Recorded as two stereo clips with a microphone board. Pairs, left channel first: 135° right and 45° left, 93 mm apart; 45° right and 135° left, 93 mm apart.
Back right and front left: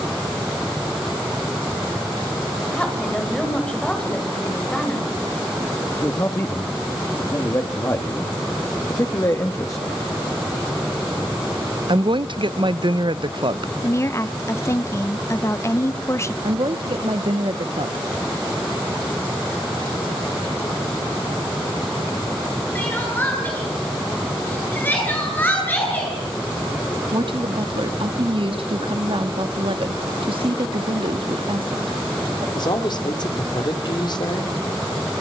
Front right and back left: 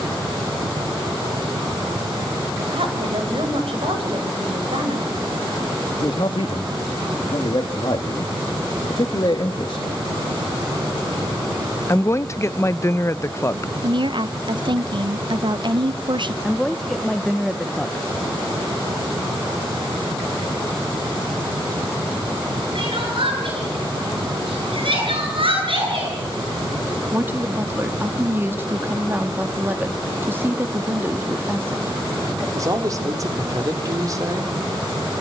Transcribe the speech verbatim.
There's not even any red light. Particular interest. I'm going to get my dinner at the club. The mere act of thinking about any portion. I'm going to get my dinner at the club. Watching the butler often used to come round past eleven to see that the windows were open. Is all this eight of pathetic, do you say?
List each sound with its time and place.
2.7 s a woman speaking: 145° left, 7 m
6.0 s a man speaking: 80° right, 1.5 m
11.9 s a woman speaking: 15° left, 0.5 m
13.8 s a woman speaking: 165° left, 0.7 m
16.4 s a woman speaking: 45° left, 1.3 m
22.8 s crying: 155° left, 10 m
27.1 s a woman speaking: 70° left, 1.8 m
32.5 s a man speaking: 175° right, 3 m